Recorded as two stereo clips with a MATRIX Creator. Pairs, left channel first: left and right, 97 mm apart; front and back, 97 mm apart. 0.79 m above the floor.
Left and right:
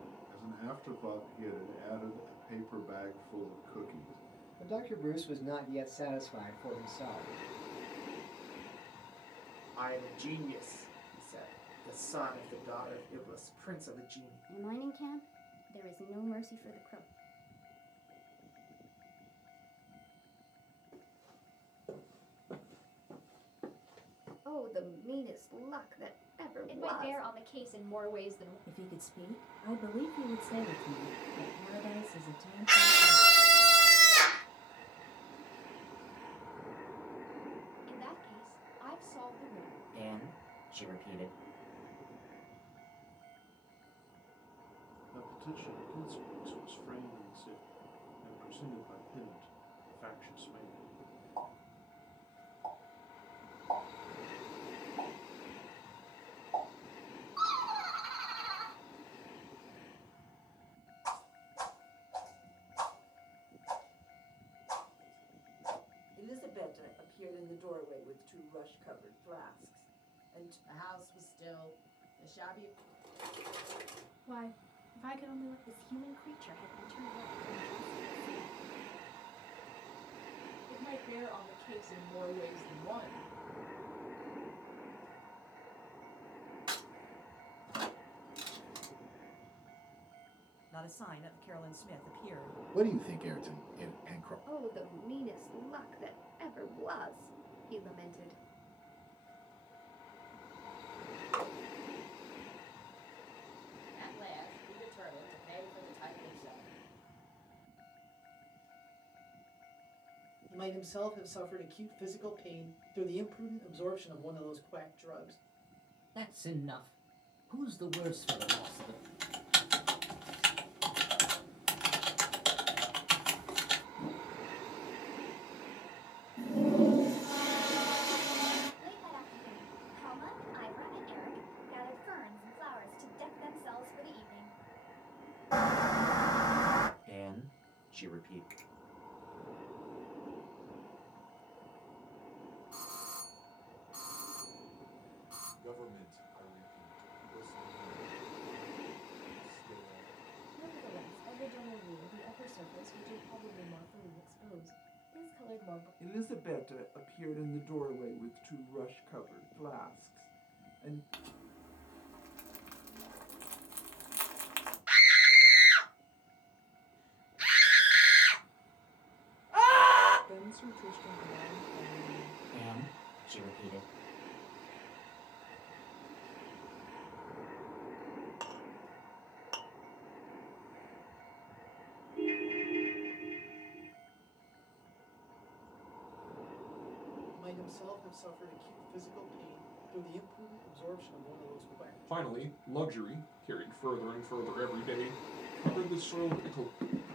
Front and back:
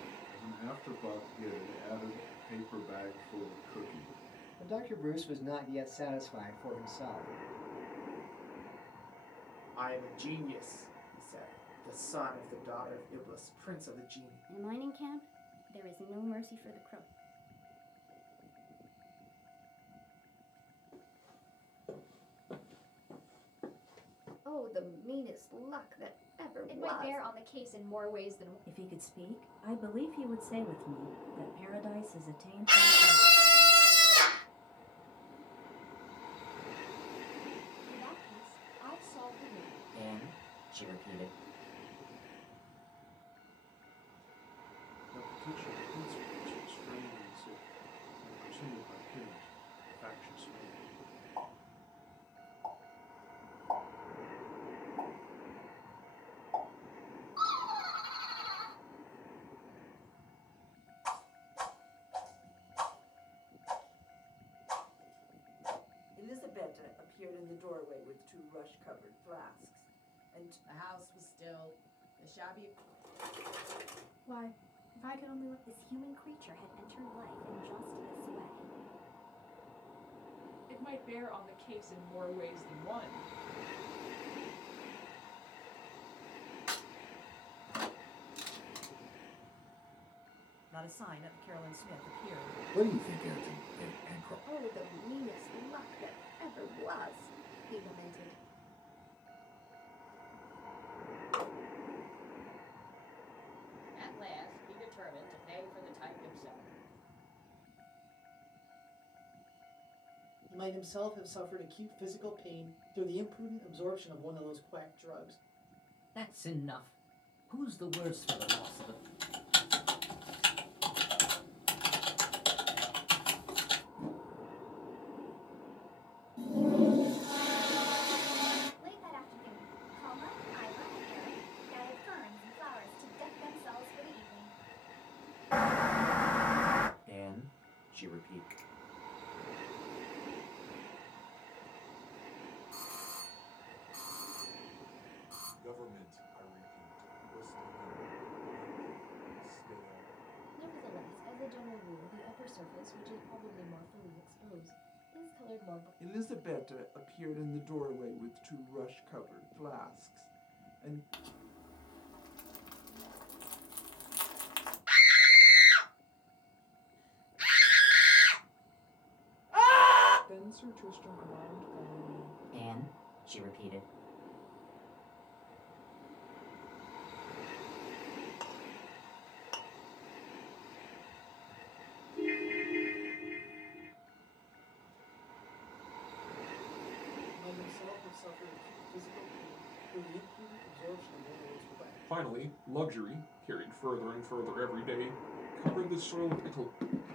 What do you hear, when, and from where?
0.3 s a man speaking: 65° right, 0.7 m
4.6 s a man speaking: 75° left, 1.3 m
9.8 s a man speaking: 135° right, 1.0 m
14.5 s a woman speaking: 125° left, 0.5 m
20.9 s footsteps: 135° right, 1.3 m; by 24.4 s 10° right, 1.2 m
24.4 s a woman speaking: 135° right, 0.8 m
26.7 s a woman speaking: 155° left, 0.9 m
28.7 s a woman speaking: 100° left, 0.5 m
32.7 s a scream: 175° right, 1.1 m
37.9 s a woman speaking: 10° left, 0.9 m
39.9 s a man speaking: 160° right, 1.1 m
45.1 s a man speaking: 120° left, 0.8 m
51.4 s a pop: 115° right, 1.3 m
57.4 s laughter: 175° right, 1.0 m
61.0 s a whoosh: 85° left, 0.7 m
66.2 s a woman speaking: 115° right, 1.3 m
70.7 s a woman speaking: 130° left, 1.0 m
72.8 s a drawer: 120° right, 1.0 m
74.3 s a woman speaking: 10° right, 0.7 m
75.7 s a woman speaking: 160° left, 0.8 m
80.7 s a woman speaking: 95° right, 0.8 m
86.7 s a crack: 120° right, 1.5 m
90.7 s a man speaking: 135° left, 0.6 m
92.7 s a man speaking: 150° right, 0.5 m
94.5 s a woman speaking: 160° right, 0.7 m
101.3 s a splash: 150° right, 0.9 m
104.0 s a man speaking: 110° left, 1.0 m
110.5 s a man speaking: 175° left, 1.3 m
116.2 s a man speaking: 70° right, 0.5 m
117.9 s typing on a keyboard: 5° right, 0.6 m
123.9 s a whoosh: 120° left, 1.0 m
126.4 s a toilet flushing: 140° left, 0.9 m
128.8 s a woman speaking: 115° right, 1.4 m
135.5 s a bird: 70° left, 0.6 m
137.0 s a man speaking: 25° left, 0.6 m
138.5 s a finger snap: 110° right, 0.9 m
142.7 s a doorbell: 35° right, 1.3 m
145.6 s a man speaking: 125° right, 1.1 m
150.6 s a woman speaking: 150° right, 1.2 m
156.0 s a woman speaking: 115° left, 0.6 m
161.1 s crumpling: 30° right, 0.6 m
164.9 s a scream: 135° right, 0.7 m
170.3 s a woman speaking: 130° right, 0.5 m
172.5 s a man speaking: 120° left, 1.0 m
178.4 s a clink: 40° right, 0.5 m
182.2 s a ringtone: 105° right, 0.5 m
187.3 s a man speaking: 175° right, 1.4 m
192.1 s a man speaking: 125° left, 0.6 m
195.7 s footsteps: 100° left, 0.8 m; by 197.2 s 75° right, 0.8 m